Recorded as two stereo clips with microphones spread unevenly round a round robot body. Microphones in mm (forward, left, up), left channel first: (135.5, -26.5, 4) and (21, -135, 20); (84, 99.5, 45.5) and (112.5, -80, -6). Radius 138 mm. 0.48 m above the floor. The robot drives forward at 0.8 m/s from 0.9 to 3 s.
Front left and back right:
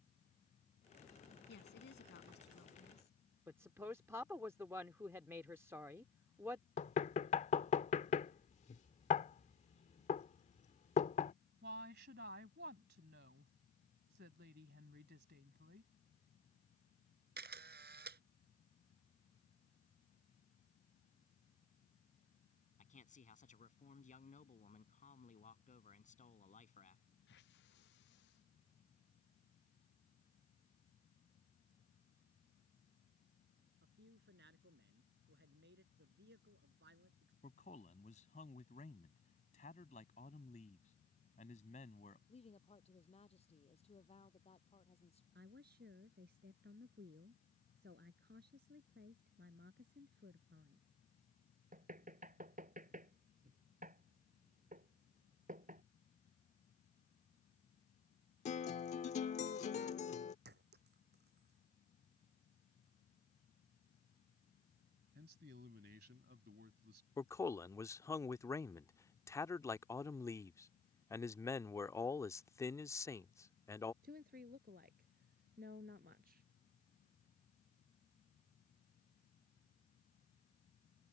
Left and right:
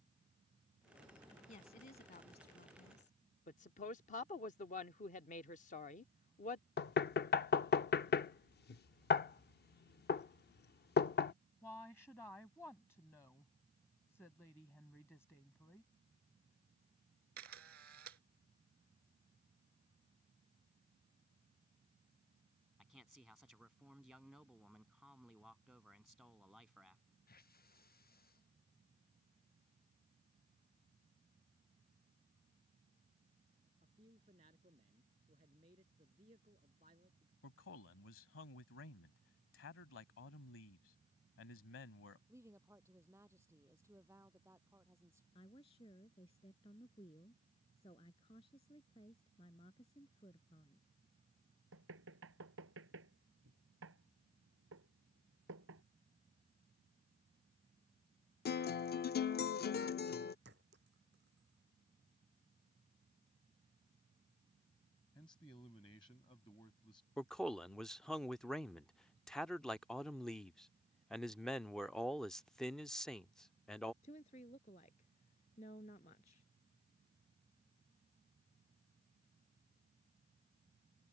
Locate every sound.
1.5 s a woman speaking: 55° left; by 3.1 s 70° left
3.5 s a woman speaking: 145° left
6.8 s knocking: 65° left
11.6 s a woman speaking: 175° right
17.4 s a camera shutter: 130° right
22.8 s a man speaking: 5° left
27.3 s a hiss: 65° left
33.8 s a man speaking: 150° right
37.4 s a man speaking: 105° left
42.3 s a woman speaking: 5° right
45.4 s a woman speaking: 170° left
51.7 s knocking: 105° right
58.5 s a guitar: 60° left
60.5 s a clink: 130° right
65.2 s a man speaking: 175° left
67.2 s a man speaking: 10° right
74.0 s a woman speaking: 165° left